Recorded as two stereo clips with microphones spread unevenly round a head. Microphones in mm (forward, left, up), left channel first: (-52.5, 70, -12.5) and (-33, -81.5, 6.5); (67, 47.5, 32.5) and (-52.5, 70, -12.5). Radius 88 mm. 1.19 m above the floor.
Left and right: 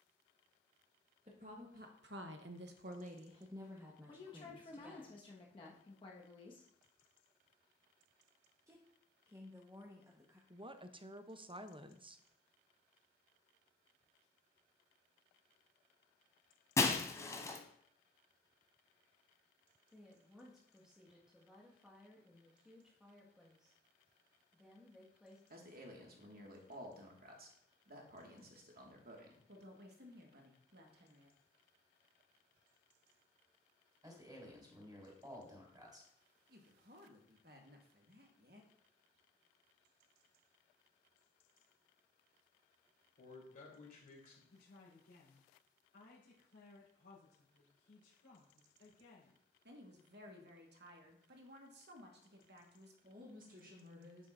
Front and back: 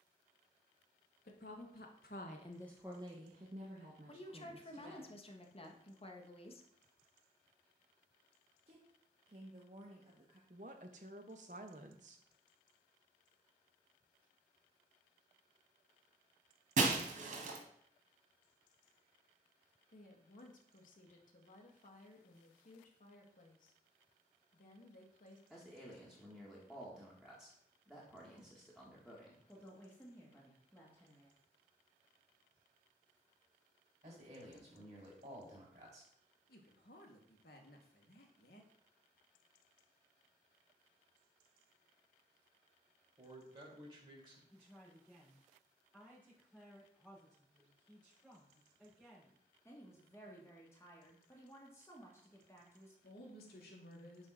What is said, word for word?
But Provident Pride and this poor lady had never had much. What do you charge for melons, Mister McNutt? Inquired Louise. Dip came the warning of the cup. What a terrible silence. They at once proceeded to light a fire in the huge fireplace. Then they placed... As the aliens were nearly all Democrats, that party insisted on their voting. Well, don't waste them here, buddy, laughed Henriette. As the aliens were nearly all Democrats. You could hardly be bad enough for that yet. Or that which makes... He tried again. I declare it positively. He tried again. Then he was very, very tired, but he wanted so much to get back to his... Old Mister Shimerda is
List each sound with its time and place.
1.2 s a woman speaking: 25° right, 1.6 m; by 5.1 s 170° right, 2.5 m
4.1 s a woman speaking: 35° left, 1.4 m
8.7 s a woman speaking: 155° right, 1.2 m
10.5 s a woman speaking: 140° right, 0.7 m
16.8 s breaking glass: 170° left, 1.3 m
19.9 s a woman speaking: 5° left, 1.6 m
25.5 s a man speaking: 110° right, 1.8 m
29.5 s a woman speaking: 95° right, 1.5 m
34.0 s a man speaking: 150° right, 3.5 m
36.5 s a man speaking: 40° right, 1.2 m
43.2 s a man speaking: 125° left, 3.5 m
44.5 s a woman speaking: 75° left, 3.5 m
49.6 s a woman speaking: 90° right, 1.5 m
53.0 s a woman speaking: 35° right, 1.5 m